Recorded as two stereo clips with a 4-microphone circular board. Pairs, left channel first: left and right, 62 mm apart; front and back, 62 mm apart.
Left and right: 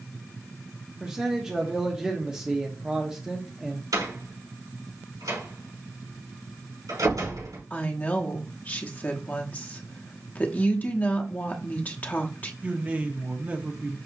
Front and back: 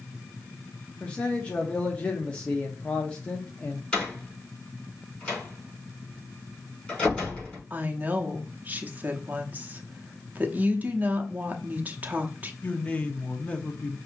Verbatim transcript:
Percentage of illegitimacy in Protestant and... "I know," she said once, "that you do not want me to talk to you. Your name will never be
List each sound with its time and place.
1.0 s a man speaking: 30° right, 0.8 m
3.9 s a door slam: 75° right, 4 m
7.7 s a woman speaking: 135° left, 0.8 m
12.6 s a man speaking: 50° right, 0.9 m